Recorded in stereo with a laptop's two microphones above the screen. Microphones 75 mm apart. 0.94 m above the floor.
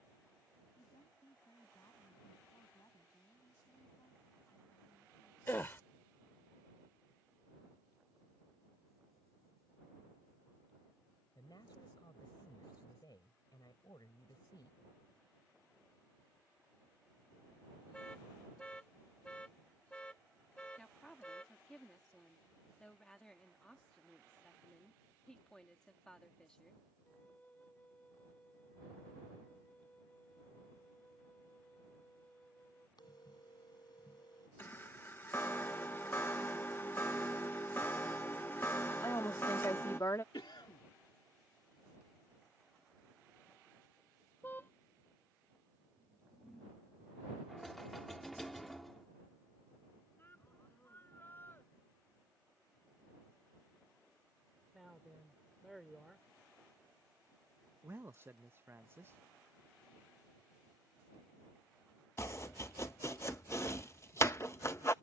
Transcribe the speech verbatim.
Ugh. The master called the seniors to his aid, and I order you to see. Now Providence has given us one, though rather an obstinate specimen. He pointed to Father Fisher. I almost think I see Barnum. Now then, there you are. Well, said Miss Frances.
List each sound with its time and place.
0.8 s a woman speaking: 55° left (ahead or behind)
5.5 s a gasp: 30° left (ahead or behind)
11.3 s a woman speaking: 65° left (ahead or behind)
17.9 s an alarm: 15° left (ahead or behind)
20.8 s a woman speaking: 10° left (ahead or behind)
27.1 s a flute: 25° left (ahead or behind)
33.0 s a phone ringing: 70° left (ahead or behind)
34.6 s a chime: 30° left (ahead or behind)
39.0 s a woman speaking: 45° left (ahead or behind)
40.3 s a cough: 80° left
44.4 s a car horn: 25° left (ahead or behind)
46.0 s a whoosh: 5° left (ahead or behind)
47.5 s knocking: 5° left (ahead or behind)
50.2 s a shout: 30° left (ahead or behind)
54.7 s a man speaking: centre (ahead or behind)
57.8 s a man speaking: 30° right (ahead or behind)
62.2 s chopping: 35° left (ahead or behind)